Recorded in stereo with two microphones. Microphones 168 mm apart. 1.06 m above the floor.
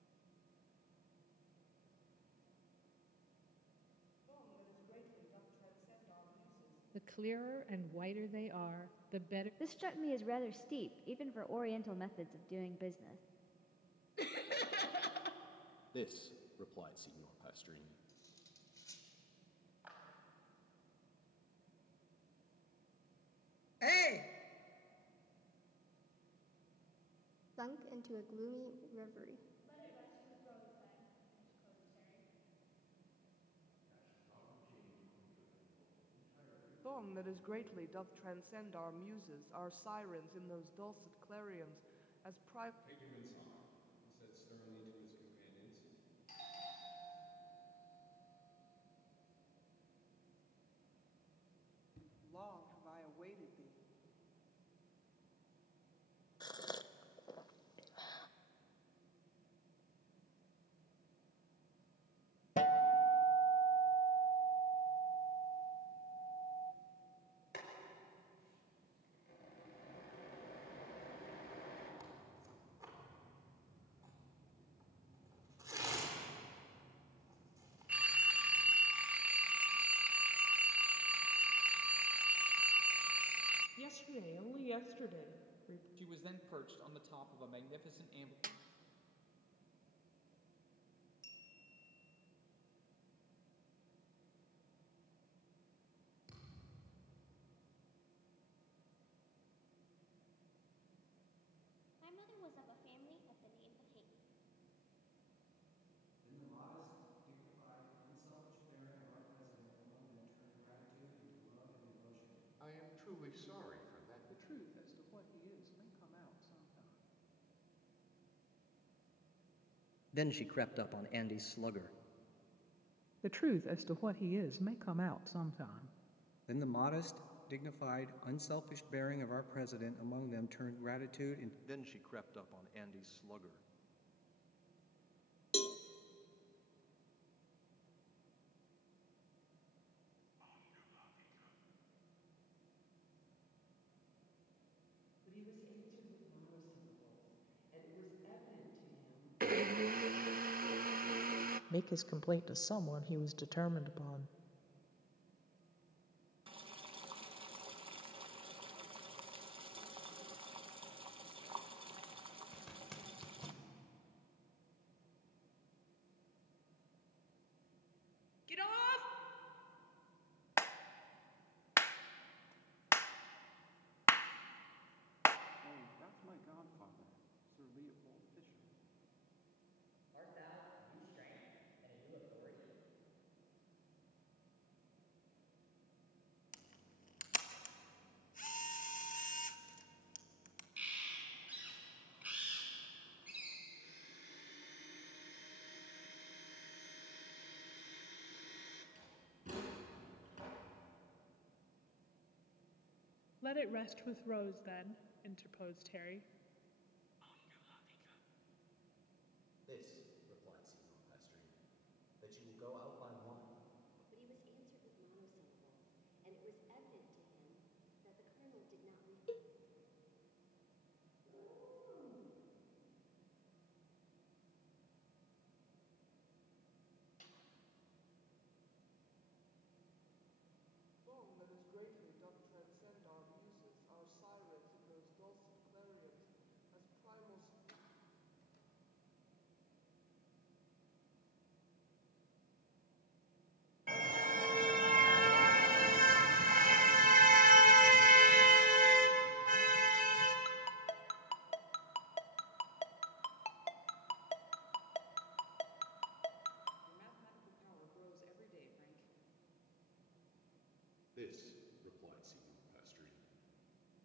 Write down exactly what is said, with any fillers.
The clearer and whiter they are, the better. This struck me as rather steep, even for Oriental methods of doing business. This, replied Signor Pastrini. Hey! Sunk into a gloomy reverie. Let it rest you with Rose, then, interposed Harry. Song that as greatly doth transcend our muses, our sirens in those dulcet clarions, as pri- Take him inside, he said sternly to his companions. Long have I awaited thee. Yesterday, only yesterday. She was then perched on the top of a magnificent amber... My mother was of a family of the name of Hickey. Then the modest, dignified, unselfish bearing of our president in London turned gratitude into love and devotion. I am truly sorry for that. The truth as to what he is may come out sometime. Then she crept up on Andy's slugger. The truth as to what he is may come out sometime. Then the modest, dignified, unselfish bearing of our president among them turned gratitude into... Then she crept up on Andy's slugger. But he was answered with monosyllables, and it was evident to him... Make his complaint to someone he was determined upon. Get off! Oh, that's my godfather, Sir Leopold Fisher. Art thou new strength and a new authority? Let it rest with Rose, then, interposed Harry. This, replied Signor Pastrini, that you will go out by one. But he was answered with monosyllables, and it was evident to him that the colonel did not refuse. Song that as greatly doth transcend our muses, our sirens in those dulcet clarions, as primal... Every day, Frank. This, replied Signor Pastrini,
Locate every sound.
4.3 s a woman speaking: 45° left (ahead or behind), 5 m
6.9 s a woman speaking: 55° right (ahead or behind), 0.6 m
9.6 s a woman speaking: 5° left (ahead or behind), 0.5 m
14.2 s laughter: 75° left (ahead or behind), 1.2 m
15.9 s a man speaking: 30° left (ahead or behind), 1.1 m
18.1 s cutlery clinking: 20° left (ahead or behind), 2.5 m
19.8 s a clap: 10° right (ahead or behind), 6.5 m
23.8 s a shout: 70° left (ahead or behind), 0.6 m
27.6 s a woman speaking: 20° right (ahead or behind), 0.9 m
29.7 s a woman speaking: 10° left (ahead or behind), 6 m
33.9 s a man speaking: 55° right (ahead or behind), 9 m
36.8 s a woman speaking: 10° right (ahead or behind), 0.9 m
42.8 s a man speaking: 75° left (ahead or behind), 7 m
46.3 s a doorbell: 60° left (ahead or behind), 4 m
52.2 s a woman speaking: 5° left (ahead or behind), 1.9 m
56.4 s a gasp: 25° left (ahead or behind), 0.7 m
62.6 s a guitar: 50° left (ahead or behind), 1.1 m
67.5 s boiling: 80° left, 5.5 m
72.0 s tearing paper: 20° right (ahead or behind), 4 m
77.9 s a phone ringing: 10° right (ahead or behind), 0.8 m
83.8 s a woman speaking: 40° left (ahead or behind), 1.5 m
86.0 s a man speaking: 30° right (ahead or behind), 1.3 m
88.4 s a snare drum: 55° right (ahead or behind), 0.7 m
91.2 s a clink: 20° left (ahead or behind), 2.5 m
96.3 s a thud: 20° right (ahead or behind), 7.5 m
102.0 s a woman speaking: 35° left (ahead or behind), 2 m
106.2 s a man speaking: 45° right (ahead or behind), 10 m
112.6 s a man speaking: centre (ahead or behind), 4.5 m
114.3 s a woman speaking: 20° left (ahead or behind), 3 m
120.1 s a man speaking: 70° left (ahead or behind), 0.7 m
123.2 s a woman speaking: 15° right (ahead or behind), 0.5 m
126.5 s a man speaking: 75° left (ahead or behind), 0.6 m
131.6 s a man speaking: 5° left (ahead or behind), 1.0 m
135.5 s a cowbell: 35° left (ahead or behind), 0.8 m
140.4 s whispering: 20° right (ahead or behind), 4 m
145.2 s a woman speaking: 55° left (ahead or behind), 4.5 m
149.4 s a blender: 60° right (ahead or behind), 0.5 m
151.7 s a woman speaking: 20° left (ahead or behind), 0.6 m
156.5 s boiling: 30° right (ahead or behind), 1.2 m
162.5 s a zipper: centre (ahead or behind), 3 m
168.5 s a shout: 60° left (ahead or behind), 1.4 m
170.6 s a clap: 15° left (ahead or behind), 0.6 m
175.6 s a man speaking: 15° right (ahead or behind), 2.5 m
180.1 s a man speaking: 75° right (ahead or behind), 4 m
186.5 s a camera shutter: 50° left (ahead or behind), 1.1 m
190.8 s a bird: 10° right (ahead or behind), 6 m
193.7 s a blender: 85° left, 2 m
198.9 s a door slam: 50° right (ahead or behind), 10 m
203.4 s a woman speaking: 65° left (ahead or behind), 0.6 m
207.2 s whispering: 5° right (ahead or behind), 3 m
209.7 s a man speaking: 20° right (ahead or behind), 4.5 m
214.1 s a woman speaking: 50° right (ahead or behind), 3.5 m
219.3 s a cowbell: 35° left (ahead or behind), 0.6 m
221.2 s a cat meowing: 50° right (ahead or behind), 9.5 m
227.2 s a snare drum: 55° left (ahead or behind), 4 m
231.1 s a woman speaking: 30° right (ahead or behind), 3.5 m
237.7 s keys jangling: 75° left (ahead or behind), 3 m
243.9 s a car horn: 55° right (ahead or behind), 2.5 m
250.4 s a ringtone: 40° left (ahead or behind), 0.8 m
256.9 s a woman speaking: 65° left (ahead or behind), 3 m
261.2 s a man speaking: 75° right (ahead or behind), 3 m